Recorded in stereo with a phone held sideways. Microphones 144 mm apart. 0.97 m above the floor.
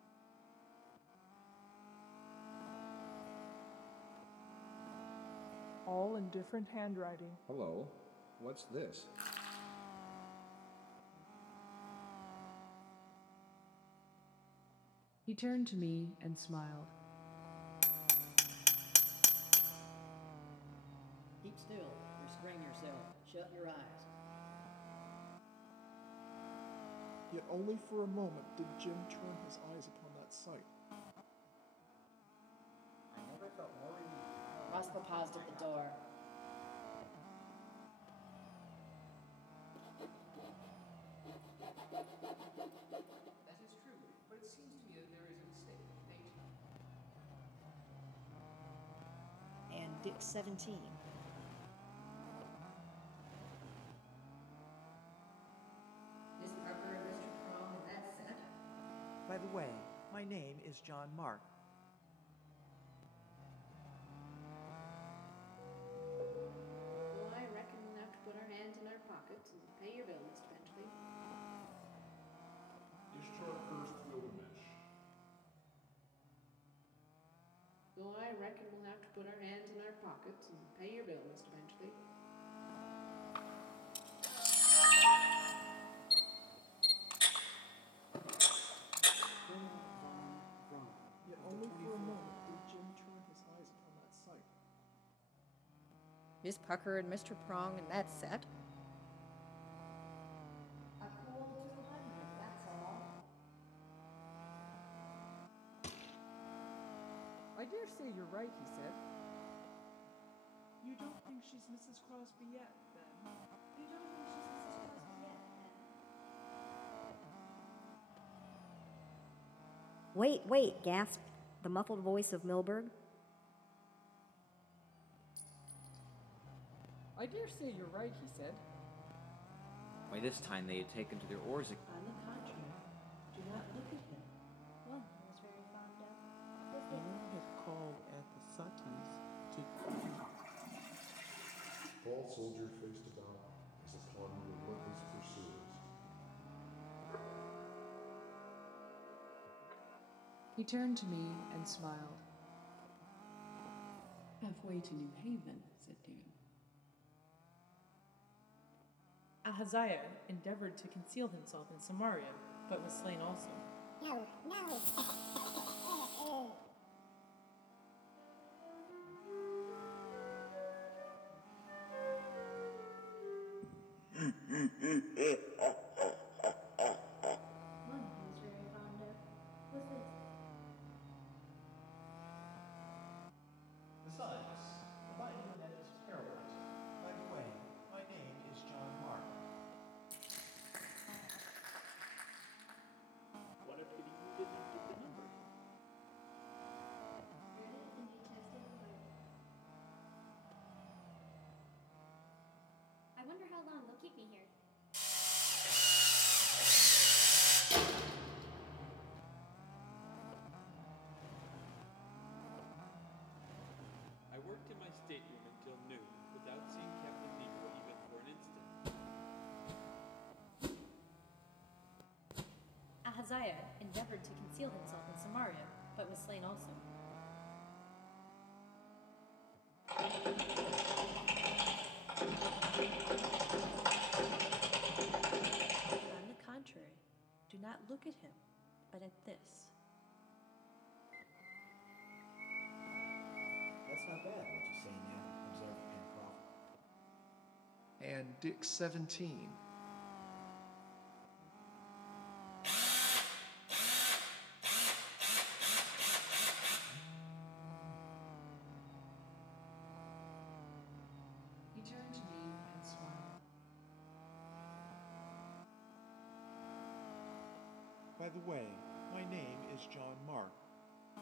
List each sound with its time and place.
5.9 s a woman speaking: 20° left (ahead or behind), 0.5 m
7.5 s a man speaking: 40° right (ahead or behind), 1.1 m
9.2 s crushing: 75° right (ahead or behind), 4 m
15.3 s a woman speaking: 10° left (ahead or behind), 0.8 m
17.8 s hammering: 50° left (ahead or behind), 0.8 m
21.4 s a man speaking: 50° right (ahead or behind), 1.5 m
27.3 s a woman speaking: 55° right (ahead or behind), 0.7 m
33.1 s a man speaking: 25° right (ahead or behind), 3.5 m
34.7 s a woman speaking: 45° right (ahead or behind), 2.0 m
39.8 s sawing: 35° left (ahead or behind), 1.5 m
43.4 s a man speaking: 20° right (ahead or behind), 6 m
49.7 s a man speaking: 45° right (ahead or behind), 0.7 m
56.4 s a woman speaking: 80° right, 9.5 m
59.3 s a man speaking: 15° left (ahead or behind), 0.7 m
65.6 s an alarm: 45° right (ahead or behind), 6 m
67.1 s a woman speaking: 80° right, 2.5 m
73.1 s a man speaking: 55° right (ahead or behind), 7.5 m
78.0 s a woman speaking: 75° right (ahead or behind), 3 m
83.3 s a camera shutter: 35° left (ahead or behind), 3.5 m
89.4 s a man speaking: 80° left, 1.8 m
91.3 s a woman speaking: 50° right (ahead or behind), 1.2 m
96.4 s a woman speaking: centre (ahead or behind), 0.5 m
101.0 s a woman speaking: 35° right (ahead or behind), 5 m
105.8 s a gunshot: 45° left (ahead or behind), 0.7 m
107.5 s a man speaking: 20° left (ahead or behind), 0.6 m
110.8 s a woman speaking: 5° left (ahead or behind), 1.6 m
113.7 s a woman speaking: 65° right (ahead or behind), 4.5 m
120.2 s a woman speaking: 10° left (ahead or behind), 0.5 m
125.4 s a clink: 10° right (ahead or behind), 7 m
127.2 s a man speaking: 35° left (ahead or behind), 1.4 m
130.1 s a man speaking: 10° left (ahead or behind), 0.7 m
131.9 s a woman speaking: 40° right (ahead or behind), 3 m
134.8 s a woman speaking: 45° left (ahead or behind), 2 m
136.9 s a woman speaking: 30° right (ahead or behind), 0.8 m
139.8 s a toilet flushing: 20° right (ahead or behind), 3.5 m
142.0 s a man speaking: 75° right (ahead or behind), 2.5 m
147.1 s a camera shutter: 20° left (ahead or behind), 2 m
150.6 s a woman speaking: 25° right (ahead or behind), 1.3 m
154.4 s a woman speaking: 65° left (ahead or behind), 2.0 m
159.4 s a woman speaking: 60° left (ahead or behind), 1.3 m
164.0 s a cough: 35° left (ahead or behind), 1.1 m
168.2 s a flute: 85° right, 8 m
173.6 s laughter: 60° left (ahead or behind), 0.9 m
177.8 s a woman speaking: 45° right (ahead or behind), 10 m
184.0 s a man speaking: 25° right (ahead or behind), 5 m
187.0 s a man speaking: 40° right (ahead or behind), 4.5 m
190.1 s crushing: 30° right (ahead or behind), 8 m
193.6 s a man speaking: 50° left (ahead or behind), 2.5 m
197.5 s a woman speaking: 50° right (ahead or behind), 9.5 m
203.2 s a woman speaking: 70° right (ahead or behind), 2.5 m
204.9 s a drill: 65° right (ahead or behind), 4.5 m
207.7 s a door slam: 30° right (ahead or behind), 2.5 m
214.3 s a man speaking: 70° left (ahead or behind), 2 m
218.8 s a whoosh: 35° right (ahead or behind), 0.8 m
223.0 s a woman speaking: 50° left (ahead or behind), 1.6 m
229.9 s typing on a keyboard: 20° right (ahead or behind), 4.5 m
236.1 s a woman speaking: centre (ahead or behind), 1.4 m
241.1 s a bird: 10° right (ahead or behind), 0.7 m
243.9 s a man speaking: 55° right (ahead or behind), 3.5 m
248.0 s a man speaking: 5° right (ahead or behind), 1.0 m
252.6 s a drill: 50° right (ahead or behind), 4.5 m
256.9 s a phone buzzing: 70° left (ahead or behind), 0.6 m
261.7 s a woman speaking: 70° right (ahead or behind), 7 m
268.2 s a man speaking: 55° right (ahead or behind), 0.7 m